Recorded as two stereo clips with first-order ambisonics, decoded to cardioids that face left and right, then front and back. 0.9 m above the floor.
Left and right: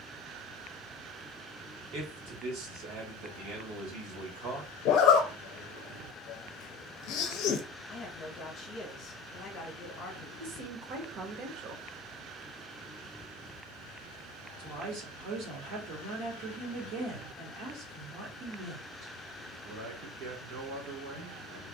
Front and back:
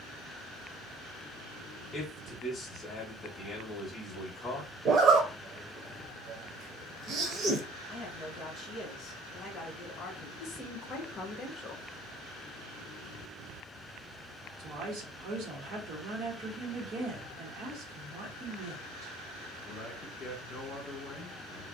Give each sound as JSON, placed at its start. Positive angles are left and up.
{"t": 1.9, "sound": "a man speaking", "azimuth_deg": -80, "distance_m": 1.6}
{"t": 4.8, "sound": "a zipper", "azimuth_deg": 125, "distance_m": 0.6}
{"t": 7.9, "sound": "a man speaking", "azimuth_deg": 55, "distance_m": 1.0}
{"t": 10.4, "sound": "a woman speaking", "azimuth_deg": -60, "distance_m": 0.9}
{"t": 14.6, "sound": "a woman speaking", "azimuth_deg": -135, "distance_m": 1.5}
{"t": 19.6, "sound": "a man speaking", "azimuth_deg": -65, "distance_m": 1.6}